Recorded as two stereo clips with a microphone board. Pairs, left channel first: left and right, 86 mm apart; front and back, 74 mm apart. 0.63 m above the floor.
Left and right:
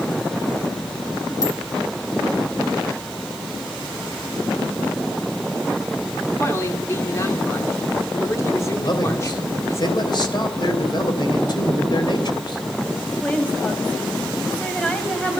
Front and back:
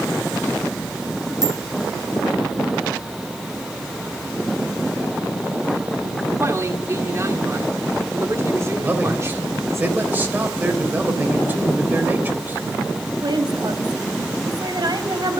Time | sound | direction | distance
1.4 | a bicycle bell | 50° left | 4.5 m
6.4 | a man speaking | 140° left | 2 m
8.8 | a man speaking | 115° left | 3 m
13.2 | a woman speaking | 165° left | 3.5 m